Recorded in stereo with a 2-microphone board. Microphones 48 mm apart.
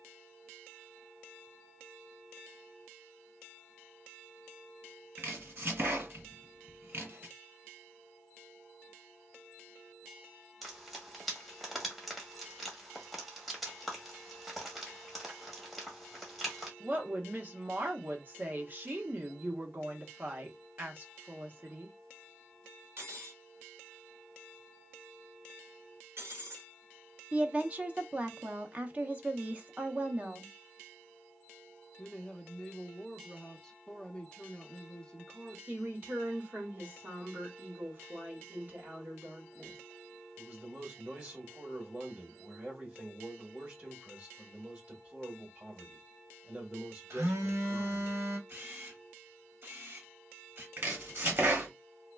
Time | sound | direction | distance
5.2 | chopping | 50° right (ahead or behind) | 1.5 m
10.6 | frying | centre (ahead or behind) | 1.1 m
16.8 | a woman speaking | 40° right (ahead or behind) | 0.8 m
23.0 | cutlery clinking | 50° right (ahead or behind) | 1.0 m
27.3 | a woman speaking | 30° right (ahead or behind) | 0.6 m
32.0 | a woman speaking | 15° left (ahead or behind) | 0.9 m
35.7 | a woman speaking | 35° right (ahead or behind) | 1.2 m
40.4 | a man speaking | 25° right (ahead or behind) | 1.3 m
47.1 | a phone buzzing | 70° right (ahead or behind) | 0.9 m
48.5 | a camera shutter | 45° right (ahead or behind) | 1.3 m
50.8 | chopping | 45° right (ahead or behind) | 1.1 m